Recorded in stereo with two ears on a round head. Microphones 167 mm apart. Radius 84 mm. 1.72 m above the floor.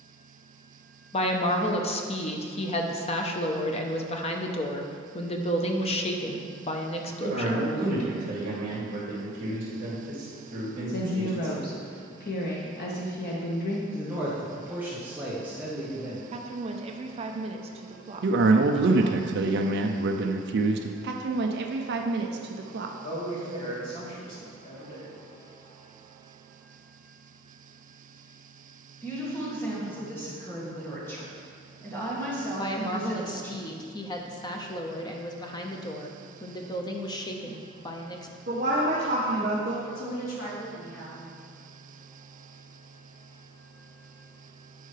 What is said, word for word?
By a marvel of speed he had the sash lowered and was behind the door when the building was shaken by an So explosion. are lunatics a young man who had been refused benefits through Then he incantations? arose, peering as if he had been dreaming. In the north, the proportion of slaves steadily diminished. Catherine went every five minutes to the clock. You are an old lunatic, said a young man who had been refused. Catherine went every five minutes to the clock. Probably fair and sumptuous, haven't they? Beautiful examples of this occur in literature, and I myself By a marvel of speed he had the sash lowered and was behind the door when the building was shaken by an explosion. But why am I talking about them? It's only a trifle anyhow.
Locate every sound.
1.1 s a woman speaking: 30° left (ahead or behind), 0.8 m
7.2 s a man speaking: 40° right (ahead or behind), 3 m
10.9 s a woman speaking: 50° left (ahead or behind), 0.8 m
13.9 s a man speaking: 10° right (ahead or behind), 1.0 m
16.3 s a woman speaking: 30° right (ahead or behind), 0.6 m
18.2 s a man speaking: 60° right (ahead or behind), 0.5 m
21.0 s a woman speaking: 55° right (ahead or behind), 0.6 m
23.0 s a man speaking: 30° left (ahead or behind), 3 m
29.0 s a woman speaking: 10° left (ahead or behind), 2 m
32.6 s a woman speaking: 20° left (ahead or behind), 0.5 m
38.5 s a woman speaking: 45° right (ahead or behind), 1.4 m
39.8 s a woman speaking: 80° left, 3 m